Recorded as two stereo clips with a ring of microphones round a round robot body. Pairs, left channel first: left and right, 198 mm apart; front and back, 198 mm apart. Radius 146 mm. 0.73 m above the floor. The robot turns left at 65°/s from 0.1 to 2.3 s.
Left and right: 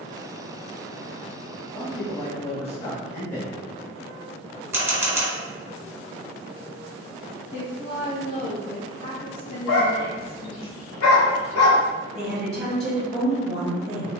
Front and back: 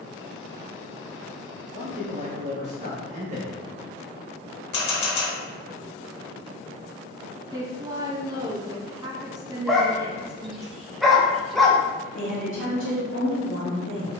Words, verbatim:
Some people like to go to stuff ending. They fly low with half-extended legs. They had attempted only one thing.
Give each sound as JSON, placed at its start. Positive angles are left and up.
{"t": 1.7, "sound": "a man speaking", "azimuth_deg": -160, "distance_m": 1.0}
{"t": 4.7, "sound": "a camera shutter", "azimuth_deg": -15, "distance_m": 1.2}
{"t": 7.5, "sound": "a woman speaking", "azimuth_deg": 120, "distance_m": 0.6}
{"t": 9.7, "sound": "a dog barking", "azimuth_deg": 90, "distance_m": 0.6}
{"t": 12.2, "sound": "a woman speaking", "azimuth_deg": -5, "distance_m": 2.0}